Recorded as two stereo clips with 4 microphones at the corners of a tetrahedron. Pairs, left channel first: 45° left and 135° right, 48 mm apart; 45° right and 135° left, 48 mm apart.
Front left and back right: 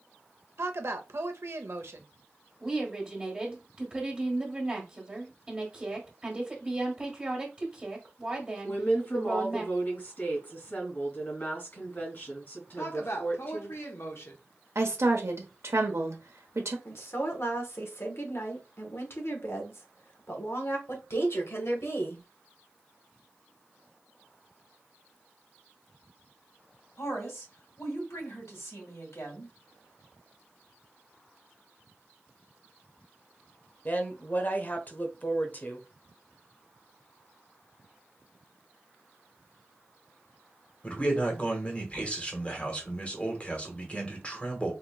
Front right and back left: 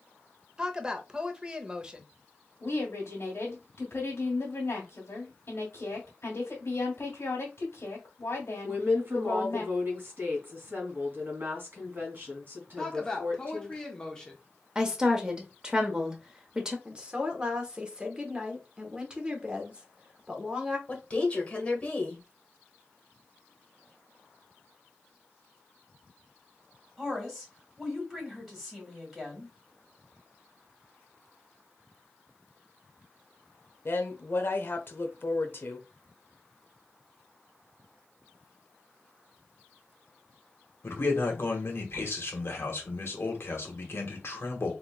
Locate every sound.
0.6 s a woman speaking: 155° right, 0.7 m
2.6 s a woman speaking: 70° right, 1.3 m
8.6 s a woman speaking: 90° left, 2.5 m
12.8 s a woman speaking: 30° left, 0.9 m
14.8 s a woman speaking: 150° right, 0.9 m
16.9 s a woman speaking: 65° left, 1.2 m
20.9 s a woman speaking: 20° left, 1.5 m
27.0 s a woman speaking: 55° left, 3 m
33.9 s a woman speaking: 10° right, 0.8 m
40.8 s a man speaking: 15° right, 1.2 m